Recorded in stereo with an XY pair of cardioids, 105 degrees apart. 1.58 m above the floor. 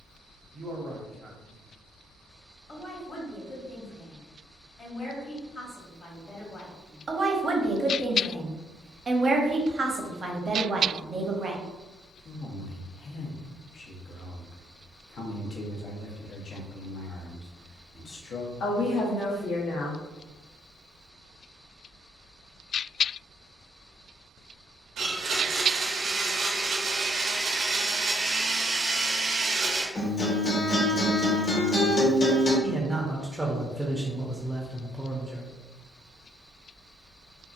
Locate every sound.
0.5 s a man speaking: 40° right, 0.7 m
2.7 s a woman speaking: 35° left, 1.3 m
7.1 s a woman speaking: 35° right, 0.7 m
12.2 s a man speaking: 70° left, 0.8 m
18.6 s a woman speaking: 65° left, 0.9 m
25.0 s a blender: 70° right, 0.7 m
29.9 s a guitar: 50° left, 1.3 m
32.6 s a man speaking: 5° right, 0.6 m